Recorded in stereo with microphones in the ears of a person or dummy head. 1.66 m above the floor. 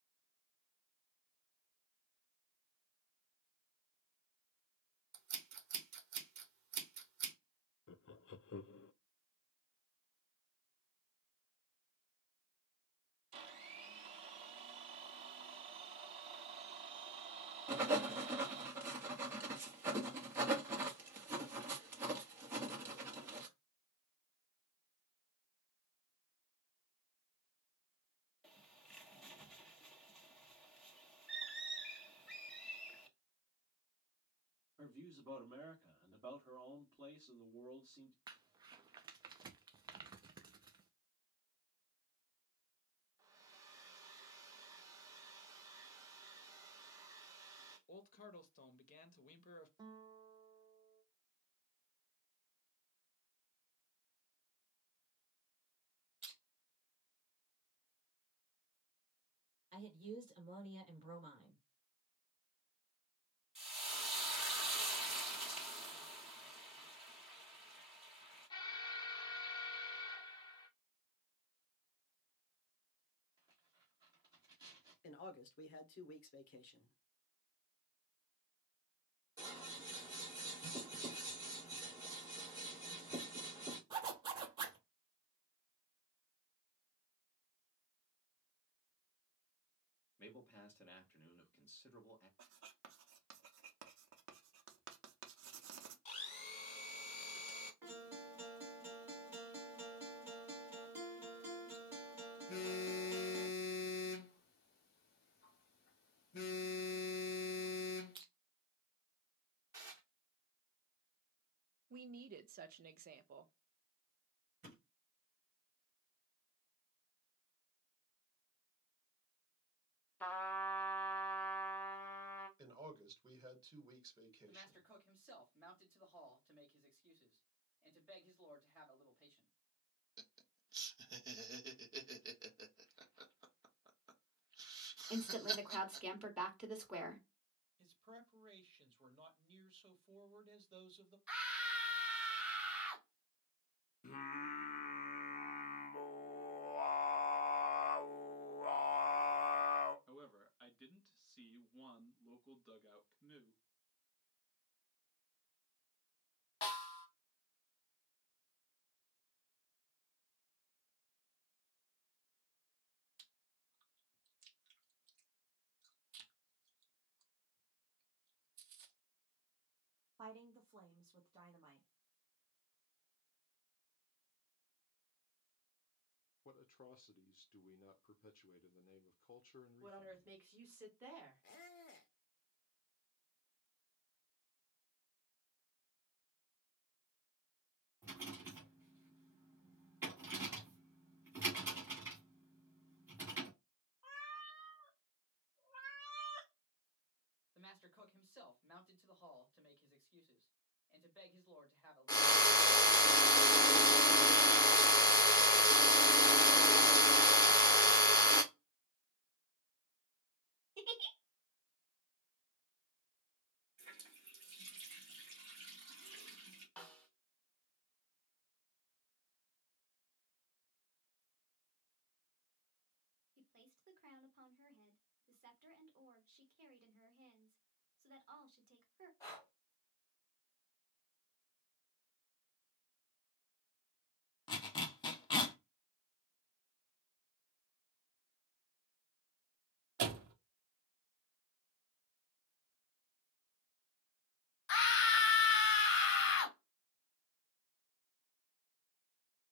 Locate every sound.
5.1 s scissors: 55° right (ahead or behind), 1.2 m
7.9 s laughter: 65° left (ahead or behind), 0.5 m
13.3 s a blender: 30° right (ahead or behind), 1.0 m
17.7 s writing: 10° right (ahead or behind), 1.1 m
28.4 s a bird: 5° left (ahead or behind), 1.1 m
34.8 s a man speaking: 25° right (ahead or behind), 1.9 m
38.3 s crumpling: 25° right (ahead or behind), 0.5 m
43.2 s a hair dryer: 20° right (ahead or behind), 1.0 m
47.9 s a man speaking: 45° left (ahead or behind), 1.0 m
49.8 s a guitar: 25° right (ahead or behind), 0.7 m
56.2 s crushing: 35° right (ahead or behind), 2.5 m
59.7 s a woman speaking: 40° right (ahead or behind), 3 m
63.5 s frying: centre (ahead or behind), 1.6 m
68.5 s an alarm: 20° left (ahead or behind), 0.6 m
73.4 s tearing paper: 25° right (ahead or behind), 2 m
75.0 s a man speaking: 50° left (ahead or behind), 0.7 m
79.4 s scissors: 25° right (ahead or behind), 2.5 m
83.9 s a zipper: 25° right (ahead or behind), 0.9 m
90.2 s a man speaking: 10° left (ahead or behind), 1.0 m
92.4 s writing: 70° right (ahead or behind), 0.9 m
96.0 s a blender: 40° left (ahead or behind), 1.6 m
97.8 s a guitar: 15° right (ahead or behind), 2.5 m
102.5 s a phone buzzing: 40° left (ahead or behind), 0.6 m
108.2 s crushing: 30° right (ahead or behind), 0.6 m
109.7 s dishes clattering: 20° right (ahead or behind), 2.5 m
111.9 s a woman speaking: 50° right (ahead or behind), 0.6 m
114.6 s a thud: 45° right (ahead or behind), 1.9 m
120.2 s a trumpet: 5° left (ahead or behind), 0.7 m
122.6 s a man speaking: 20° right (ahead or behind), 1.6 m
124.5 s a man speaking: 10° right (ahead or behind), 2.5 m
130.2 s laughter: 20° right (ahead or behind), 1.1 m
135.1 s a woman speaking: 5° right (ahead or behind), 1.5 m
137.8 s a man speaking: 30° right (ahead or behind), 1.4 m
141.3 s a scream: 10° right (ahead or behind), 1.1 m
144.0 s singing: 40° left (ahead or behind), 0.6 m
150.1 s a man speaking: centre (ahead or behind), 2 m
156.6 s a snare drum: 40° left (ahead or behind), 1.5 m
163.2 s chewing: 45° right (ahead or behind), 0.9 m
170.2 s a woman speaking: 25° right (ahead or behind), 1.2 m
176.4 s a man speaking: 40° left (ahead or behind), 0.6 m
179.8 s a woman speaking: 15° right (ahead or behind), 1.9 m
181.4 s a squeak: 35° left (ahead or behind), 0.7 m
188.0 s a rattle: 15° right (ahead or behind), 1.8 m
194.0 s a cat meowing: 20° right (ahead or behind), 1.4 m
197.6 s a man speaking: 10° right (ahead or behind), 2 m
202.1 s a drill: 20° left (ahead or behind), 0.7 m
210.8 s a giggle: 20° right (ahead or behind), 1.4 m
213.8 s a running tap: 35° right (ahead or behind), 2.5 m
216.8 s a snare drum: 5° left (ahead or behind), 0.9 m
223.4 s a woman speaking: 50° right (ahead or behind), 1.4 m
229.2 s breathing: 20° left (ahead or behind), 1.7 m
234.5 s a zipper: 25° left (ahead or behind), 0.7 m
240.0 s a door slam: 55° right (ahead or behind), 0.9 m
244.7 s a scream: 50° left (ahead or behind), 0.9 m